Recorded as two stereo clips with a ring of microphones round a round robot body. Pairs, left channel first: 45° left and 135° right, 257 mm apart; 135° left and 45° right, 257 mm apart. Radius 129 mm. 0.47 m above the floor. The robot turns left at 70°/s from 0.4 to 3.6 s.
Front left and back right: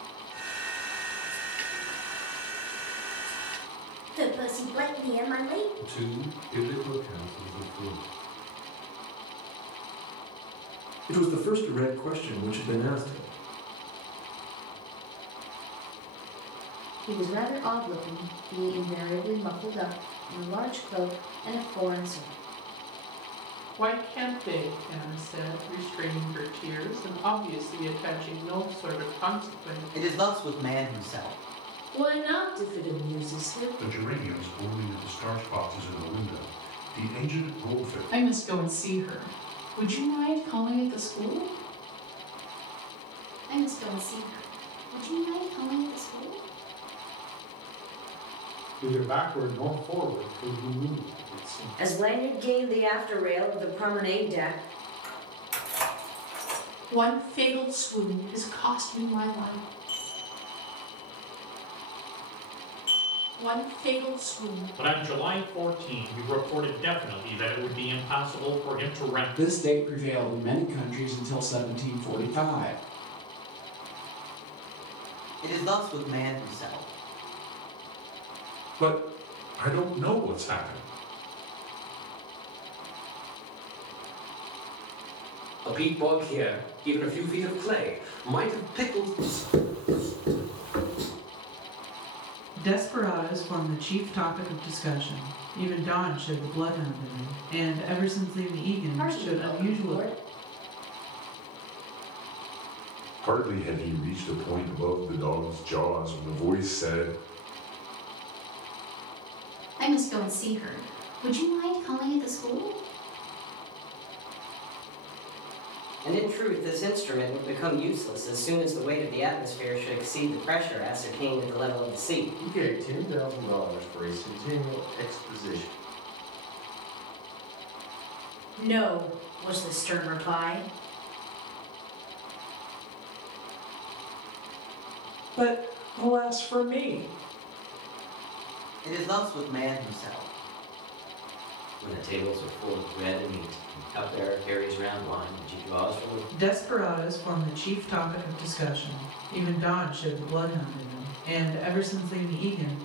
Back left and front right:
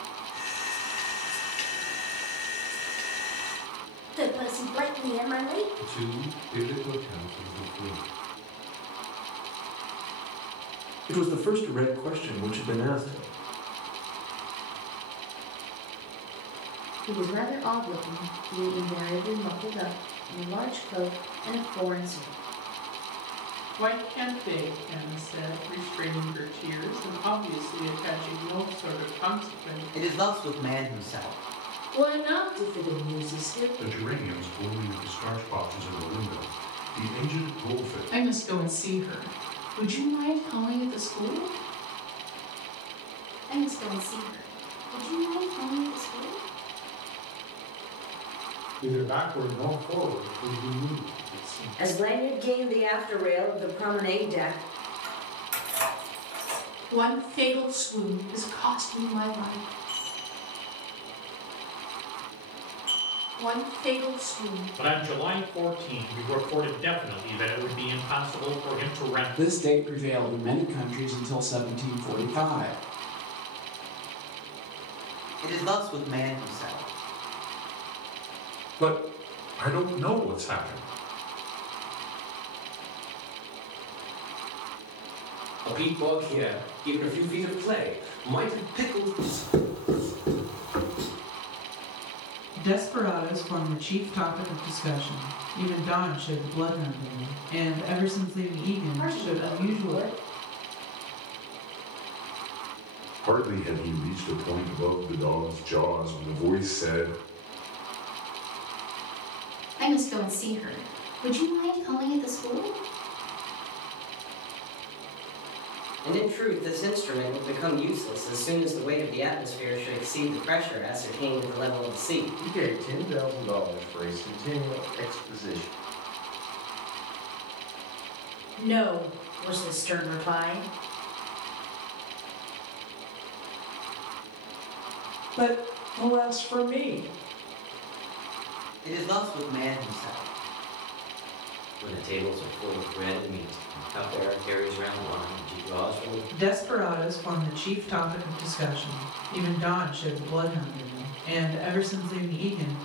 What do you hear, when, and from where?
4.2 s a woman speaking: 130° right, 0.8 m
5.8 s a man speaking: 80° left, 1.5 m
11.1 s a man speaking: 40° left, 0.8 m
17.1 s a woman speaking: straight behind, 0.7 m
23.8 s a woman speaking: 125° left, 1.1 m
29.9 s a man speaking: 175° left, 0.7 m
31.9 s a woman speaking: 170° left, 0.9 m
33.8 s a man speaking: 75° left, 1.7 m
38.1 s a woman speaking: 125° left, 1.7 m
43.5 s a woman speaking: 140° right, 0.9 m
48.8 s a man speaking: 40° right, 1.0 m
51.8 s a woman speaking: 175° left, 0.9 m
55.0 s keys jangling: 45° right, 0.9 m
56.9 s a woman speaking: 15° right, 1.1 m
59.9 s a chime: 30° left, 0.8 m
63.4 s a woman speaking: 135° right, 1.6 m
64.8 s a man speaking: 105° left, 1.7 m
69.4 s a woman speaking: 35° left, 0.8 m
75.4 s a man speaking: 45° left, 0.8 m
78.8 s a man speaking: 145° right, 1.1 m
85.7 s a man speaking: 50° right, 1.1 m
89.2 s writing: 120° right, 1.7 m
92.6 s a woman speaking: 140° left, 1.7 m
99.0 s a woman speaking: 55° right, 1.0 m
103.2 s a man speaking: 10° right, 1.0 m
109.8 s a woman speaking: 130° left, 1.8 m
116.0 s a man speaking: 120° left, 1.4 m
122.4 s a man speaking: 55° left, 1.0 m
128.6 s a woman speaking: 90° right, 1.4 m
135.4 s a woman speaking: 100° left, 1.1 m
138.8 s a man speaking: 60° right, 1.0 m
141.8 s a man speaking: 60° left, 1.4 m
146.3 s a woman speaking: 60° left, 1.6 m